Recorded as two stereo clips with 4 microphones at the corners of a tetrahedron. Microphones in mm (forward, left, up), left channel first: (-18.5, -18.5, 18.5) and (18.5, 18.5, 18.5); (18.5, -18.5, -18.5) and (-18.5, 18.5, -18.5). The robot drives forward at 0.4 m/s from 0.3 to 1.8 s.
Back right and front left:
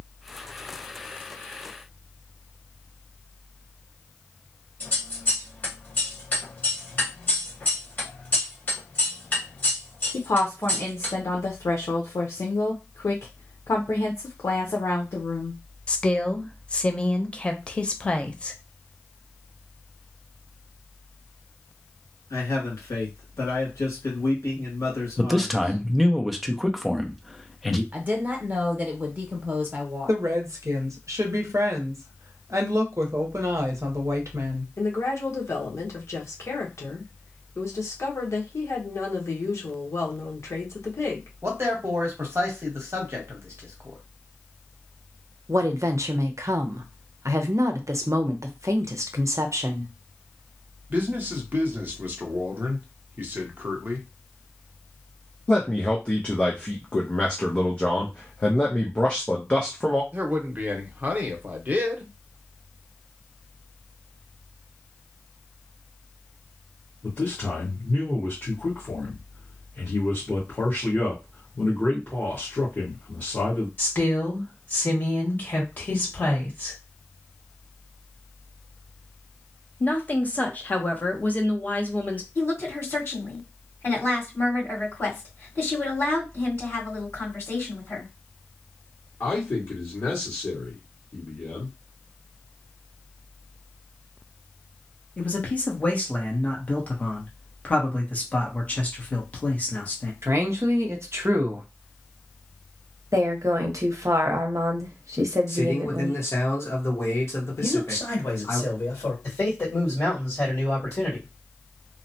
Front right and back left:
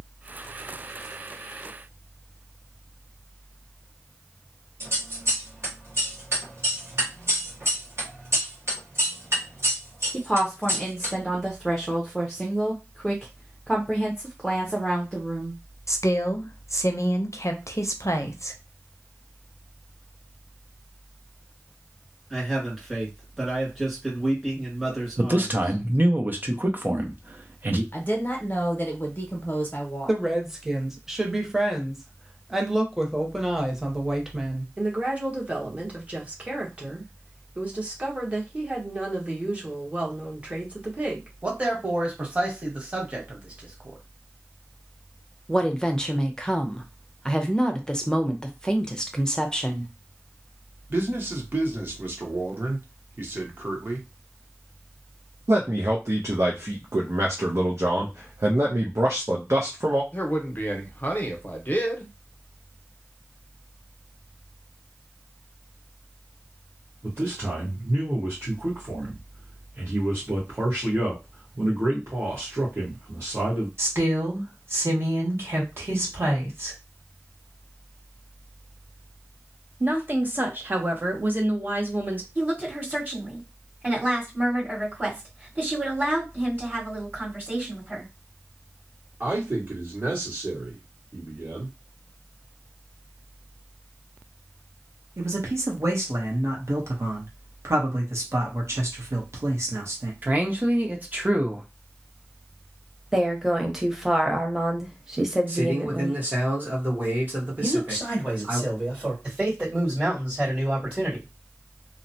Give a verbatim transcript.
He paused for an instant on the threshold for a single, quick, comprehensive glance around the room. Still, Simeon kept his place. I haven't faith, but I have just been weeping in Mother's arms. But this time, Numa was too quick for him, and he... I did not know that it would decompose by water. The Redskins should be friends, and look with open eyes on the white men. In the gradual development of Jeff's character, it was discovered that he had none of the usual well-known traits of the pig. What therefore is precisely the subject of this discord? What adventure may come, I have not at this moment the faintest conception. Business is business, Mister Waldron, he said curtly. Let me help thee to thy feet, good Master Little John, and let me brush the dust from all... There wouldn't be any honey if I did. But this time, Numa was too quick for him, and he was but partially up when a great paw struck him on the side of... Still, Simeon kept his place. Nothing such, however, was in the wise woman's... He looked at her searchingly, and at last murmured a request that she would allow him to have a little conversation with her. I think it is necessary, he began. It was a piece of wasteland not built upon, probably the spot where Chesterfield Place now stands. Strangely, it's true. They are going too far, Armand, she said Sitting vehemently. Within the sounds of the waves of the Pacific. You look sideways at I... Sylvia, for the faith that moves mountains had a new opportunity.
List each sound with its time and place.
4.8 s scissors: 170° left, 1.7 m
10.1 s a woman speaking: 130° right, 0.6 m
15.9 s a woman speaking: 65° right, 0.5 m
22.3 s a man speaking: 140° right, 1.8 m
25.2 s a man speaking: 135° left, 0.5 m
27.9 s a woman speaking: straight ahead, 0.8 m
30.1 s a woman speaking: 50° left, 0.7 m
34.8 s a woman speaking: 160° right, 1.0 m
41.4 s a man speaking: 70° left, 1.0 m
45.5 s a woman speaking: 30° left, 0.5 m
50.9 s a man speaking: 95° left, 0.8 m
55.5 s a man speaking: 160° left, 0.6 m
60.1 s a man speaking: straight ahead, 0.7 m
67.0 s a man speaking: 170° left, 1.2 m
73.8 s a woman speaking: 175° left, 1.8 m
79.8 s a woman speaking: 175° left, 0.7 m
82.3 s a woman speaking: 175° right, 1.9 m
89.2 s a man speaking: 170° right, 1.6 m
95.2 s a man speaking: 160° left, 0.9 m
100.2 s a man speaking: 80° left, 0.5 m
103.1 s a woman speaking: 55° left, 0.7 m
105.5 s a man speaking: 170° right, 1.2 m
107.6 s a man speaking: 160° right, 1.8 m
109.2 s a man speaking: 160° right, 1.7 m